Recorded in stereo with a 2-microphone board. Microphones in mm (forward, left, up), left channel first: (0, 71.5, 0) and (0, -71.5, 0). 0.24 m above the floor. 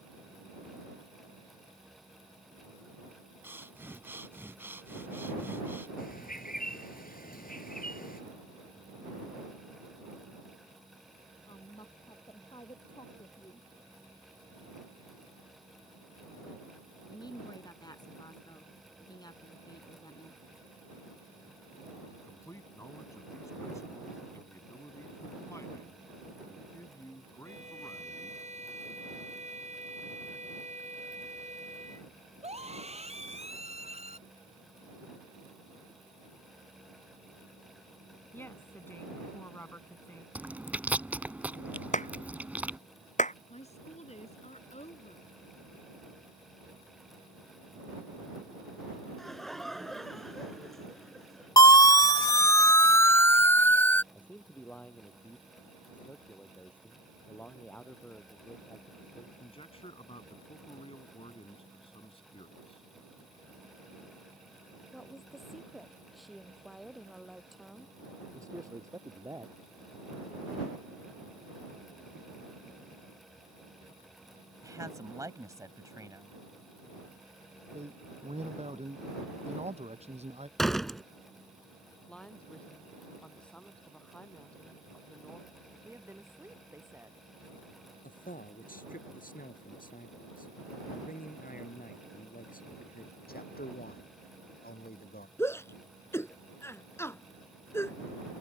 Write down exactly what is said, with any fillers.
Complete knowledge of these principles and the ability to apply them will give you great variety. Yes, said Dane before Robert could say. My school days are over. Lying in a deep circulation along the outer verge of which I could conjecture about the corporeal organs of some spirits. What was the secret? She inquired in a low tone. You scarcely expected that. Handsome likeness, said Katrina. They went about in, in all directions, and I... Lines written on the summit of a high mountain of the north. We have been asleep, they said. A thaw which stripped the snow from the sidewalks. A ringing iron night on the lakes could hear Chapter one. Only the dawn.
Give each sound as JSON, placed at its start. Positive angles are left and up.
{"t": 3.4, "sound": "breathing", "side_deg": -15}
{"t": 6.0, "sound": "a bird", "side_deg": 70}
{"t": 11.5, "sound": "a woman speaking", "side_deg": 30}
{"t": 17.1, "sound": "a woman speaking", "side_deg": 25}
{"t": 22.1, "sound": "a man speaking", "side_deg": 20}
{"t": 27.4, "sound": "a violin", "side_deg": -50}
{"t": 32.4, "sound": "a scream", "side_deg": -45}
{"t": 38.3, "sound": "a woman speaking", "side_deg": 15}
{"t": 40.4, "sound": "chewing", "side_deg": -10}
{"t": 41.9, "sound": "a clap", "side_deg": 55}
{"t": 43.5, "sound": "a woman speaking", "side_deg": 45}
{"t": 49.2, "sound": "laughter", "side_deg": 0}
{"t": 51.6, "sound": "a siren", "side_deg": 25}
{"t": 54.1, "sound": "a man speaking", "side_deg": 10}
{"t": 59.4, "sound": "a man speaking", "side_deg": 40}
{"t": 64.9, "sound": "a woman speaking", "side_deg": 0}
{"t": 68.3, "sound": "a man speaking", "side_deg": -20}
{"t": 74.6, "sound": "a woman speaking", "side_deg": -20}
{"t": 77.7, "sound": "a man speaking", "side_deg": -45}
{"t": 80.6, "sound": "a door slam", "side_deg": 0}
{"t": 82.1, "sound": "a woman speaking", "side_deg": 5}
{"t": 85.8, "sound": "a woman speaking", "side_deg": -15}
{"t": 88.0, "sound": "a man speaking", "side_deg": 65}
{"t": 93.3, "sound": "a man speaking", "side_deg": 80}
{"t": 95.4, "sound": "a shout", "side_deg": 15}